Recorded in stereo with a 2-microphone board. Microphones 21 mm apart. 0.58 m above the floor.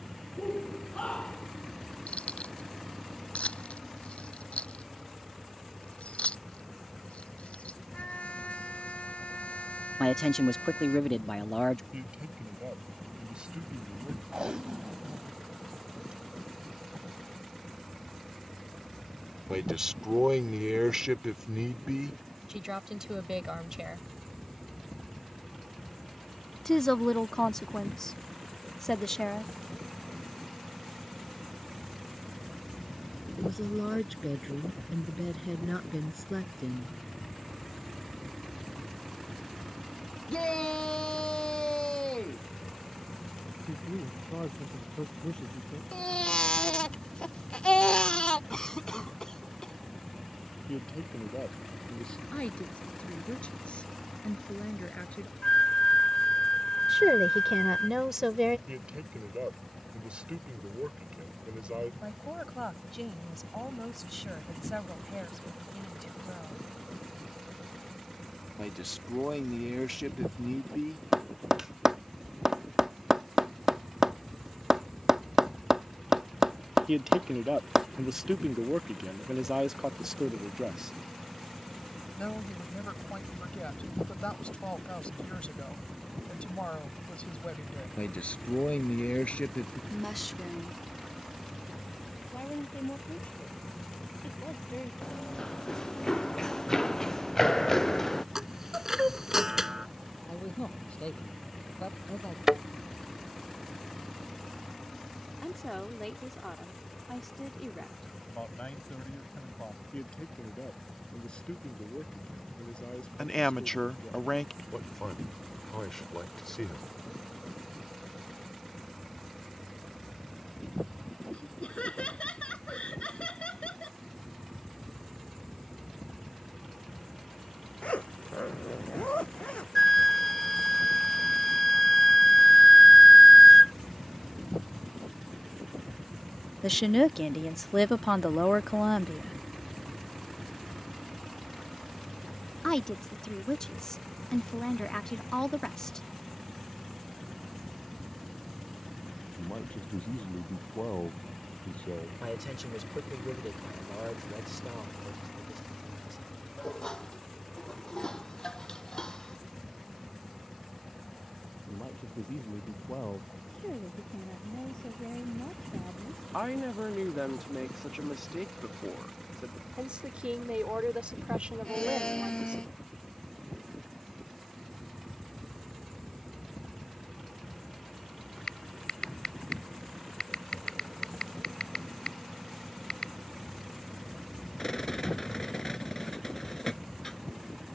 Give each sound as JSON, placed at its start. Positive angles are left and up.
{"t": 0.4, "sound": "a shout", "side_deg": 50}
{"t": 2.1, "sound": "keys jangling", "side_deg": 75}
{"t": 7.9, "sound": "a trumpet", "side_deg": 85}
{"t": 10.0, "sound": "a man speaking", "side_deg": 25}
{"t": 11.9, "sound": "a man speaking", "side_deg": -50}
{"t": 14.3, "sound": "tape being pulled", "side_deg": -45}
{"t": 19.5, "sound": "a man speaking", "side_deg": -25}
{"t": 22.5, "sound": "a woman speaking", "side_deg": -25}
{"t": 26.6, "sound": "a woman speaking", "side_deg": 25}
{"t": 33.4, "sound": "a woman speaking", "side_deg": 0}
{"t": 40.3, "sound": "a shout", "side_deg": 45}
{"t": 43.7, "sound": "a man speaking", "side_deg": 40}
{"t": 45.9, "sound": "a baby crying", "side_deg": 60}
{"t": 48.5, "sound": "a cough", "side_deg": 30}
{"t": 50.7, "sound": "a man speaking", "side_deg": 35}
{"t": 52.3, "sound": "a woman speaking", "side_deg": 65}
{"t": 55.4, "sound": "a flute", "side_deg": 60}
{"t": 56.9, "sound": "a woman speaking", "side_deg": -20}
{"t": 58.7, "sound": "a man speaking", "side_deg": -60}
{"t": 62.0, "sound": "a woman speaking", "side_deg": 5}
{"t": 68.6, "sound": "a man speaking", "side_deg": -5}
{"t": 71.1, "sound": "tapping", "side_deg": -20}
{"t": 76.9, "sound": "a man speaking", "side_deg": -20}
{"t": 82.2, "sound": "a woman speaking", "side_deg": 60}
{"t": 88.0, "sound": "a man speaking", "side_deg": 75}
{"t": 89.9, "sound": "a woman speaking", "side_deg": 5}
{"t": 92.3, "sound": "a woman speaking", "side_deg": 85}
{"t": 95.0, "sound": "running footsteps", "side_deg": 35}
{"t": 98.3, "sound": "a chime", "side_deg": -20}
{"t": 100.3, "sound": "a man speaking", "side_deg": 65}
{"t": 102.5, "sound": "a thud", "side_deg": -25}
{"t": 105.4, "sound": "a woman speaking", "side_deg": 5}
{"t": 108.3, "sound": "a man speaking", "side_deg": 65}
{"t": 109.9, "sound": "a man speaking", "side_deg": 50}
{"t": 113.2, "sound": "a man speaking", "side_deg": 20}
{"t": 114.7, "sound": "a man speaking", "side_deg": 15}
{"t": 121.3, "sound": "laughter", "side_deg": 65}
{"t": 127.8, "sound": "a zipper", "side_deg": 80}
{"t": 129.8, "sound": "a flute", "side_deg": 10}
{"t": 136.6, "sound": "a woman speaking", "side_deg": 10}
{"t": 142.6, "sound": "a woman speaking", "side_deg": 30}
{"t": 149.4, "sound": "a man speaking", "side_deg": 70}
{"t": 152.2, "sound": "a man speaking", "side_deg": -5}
{"t": 156.6, "sound": "dishes clattering", "side_deg": 30}
{"t": 161.7, "sound": "a man speaking", "side_deg": 50}
{"t": 163.5, "sound": "a woman speaking", "side_deg": 25}
{"t": 166.3, "sound": "a woman speaking", "side_deg": -5}
{"t": 169.8, "sound": "a woman speaking", "side_deg": -55}
{"t": 171.7, "sound": "a blender", "side_deg": 40}
{"t": 178.5, "sound": "typing on a keyboard", "side_deg": 40}
{"t": 184.6, "sound": "a rattle", "side_deg": 20}